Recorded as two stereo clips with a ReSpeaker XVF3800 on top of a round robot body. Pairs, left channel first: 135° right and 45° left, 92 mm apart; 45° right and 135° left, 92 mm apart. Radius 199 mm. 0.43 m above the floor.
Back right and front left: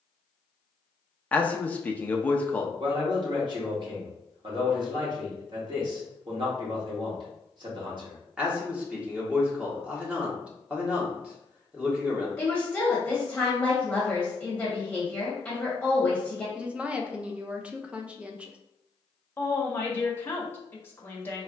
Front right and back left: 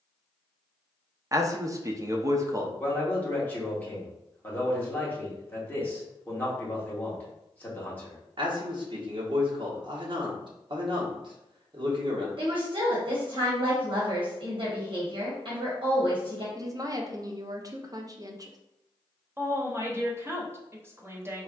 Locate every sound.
1.3 s a man speaking: 160° left, 0.9 m
2.8 s a man speaking: 25° left, 1.9 m
8.4 s a man speaking: 120° left, 1.5 m
12.4 s a woman speaking: 140° left, 1.5 m
16.6 s a woman speaking: 115° left, 0.9 m
19.4 s a woman speaking: 175° left, 1.5 m